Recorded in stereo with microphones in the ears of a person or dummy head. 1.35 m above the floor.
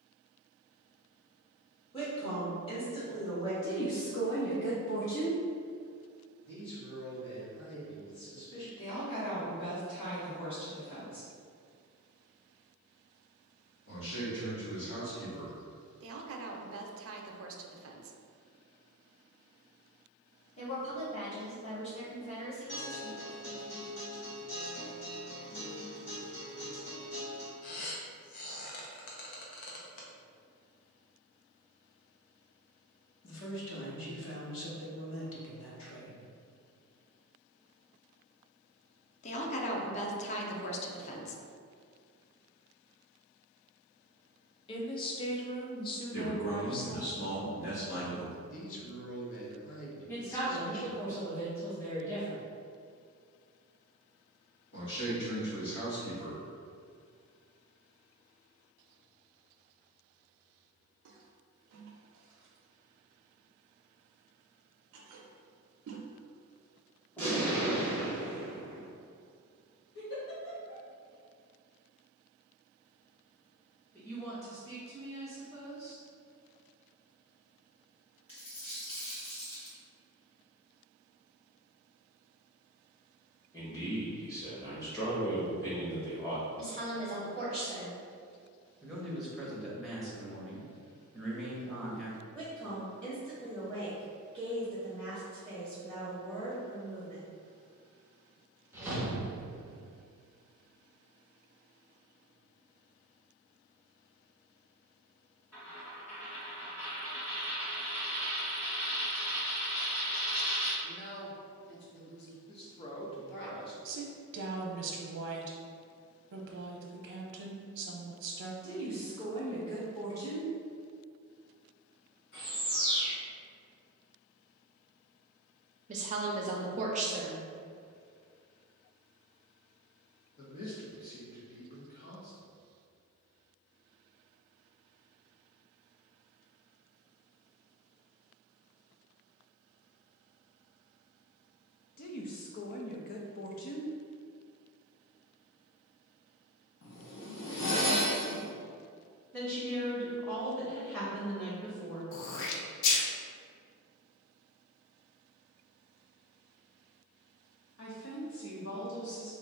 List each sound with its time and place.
1.9 s a woman speaking: 25° left (ahead or behind), 1.8 m
3.6 s a woman speaking: 85° left, 0.8 m
6.4 s a man speaking: 60° left (ahead or behind), 1.7 m
8.8 s a woman speaking: 35° left (ahead or behind), 1.7 m
13.9 s a man speaking: 70° left (ahead or behind), 1.5 m
16.0 s a woman speaking: 80° right, 0.6 m
20.6 s a woman speaking: 30° left (ahead or behind), 1.3 m
22.7 s a guitar: 65° left (ahead or behind), 1.8 m
27.6 s a squeak: 45° left (ahead or behind), 0.5 m
33.2 s a man speaking: 65° left (ahead or behind), 1.1 m
39.2 s a woman speaking: 35° left (ahead or behind), 0.5 m
44.7 s a woman speaking: 30° left (ahead or behind), 0.6 m
46.1 s a man speaking: 55° left (ahead or behind), 1.9 m
48.5 s a man speaking: 45° left (ahead or behind), 0.9 m
50.1 s a man speaking: 10° left (ahead or behind), 1.6 m
54.7 s a man speaking: 60° left (ahead or behind), 1.5 m
61.0 s a toilet flushing: 70° right (ahead or behind), 0.5 m
67.2 s an explosion: 5° left (ahead or behind), 1.2 m
70.0 s a giggle: 65° left (ahead or behind), 1.9 m
73.9 s a woman speaking: 10° left (ahead or behind), 1.5 m
78.3 s a dropped coin: 30° left (ahead or behind), 1.6 m
83.5 s a man speaking: 15° left (ahead or behind), 1.5 m
86.6 s a woman speaking: 25° left (ahead or behind), 1.8 m
88.8 s a man speaking: 5° right (ahead or behind), 1.0 m
92.3 s a woman speaking: centre (ahead or behind), 1.1 m
98.7 s a whoosh: 15° right (ahead or behind), 0.7 m
105.5 s a dropped coin: 10° left (ahead or behind), 1.9 m
110.8 s a woman speaking: 65° left (ahead or behind), 1.0 m
112.5 s a man speaking: 25° left (ahead or behind), 0.6 m
113.8 s a woman speaking: 65° right (ahead or behind), 0.7 m
118.6 s a woman speaking: 15° left (ahead or behind), 1.1 m
122.3 s a bird: 50° left (ahead or behind), 1.7 m
125.9 s a woman speaking: 35° right (ahead or behind), 0.6 m
130.4 s a man speaking: 45° left (ahead or behind), 1.2 m
142.0 s a woman speaking: 45° left (ahead or behind), 0.5 m
146.8 s a zipper: 75° left (ahead or behind), 0.7 m
149.3 s a woman speaking: 5° left (ahead or behind), 1.3 m
152.1 s throat clearing: 70° left (ahead or behind), 0.6 m
157.8 s a woman speaking: 70° left (ahead or behind), 1.2 m